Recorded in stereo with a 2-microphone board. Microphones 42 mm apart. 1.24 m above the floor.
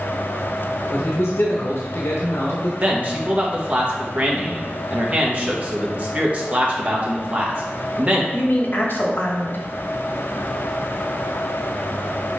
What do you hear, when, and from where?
0.9 s a man speaking: 70° left (ahead or behind), 1.1 m
2.8 s a man speaking: 35° right (ahead or behind), 1.5 m
8.3 s a woman speaking: 50° left (ahead or behind), 1.3 m